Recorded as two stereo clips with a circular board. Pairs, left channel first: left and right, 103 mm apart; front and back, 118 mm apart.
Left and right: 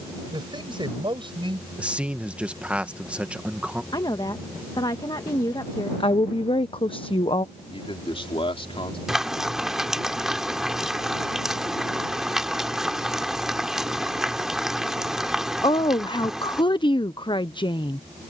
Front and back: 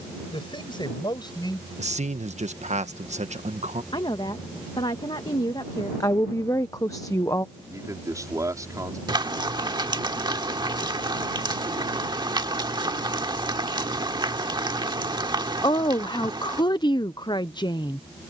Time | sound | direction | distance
0.3 | a man speaking | 45° right | ?
1.8 | a man speaking | 170° right | ?
3.9 | a woman speaking | 45° left | ?
6.0 | a woman speaking | 60° left | ?
7.5 | a man speaking | 120° left | ?
9.1 | frying | 170° right | ?
15.6 | a woman speaking | 50° left | ?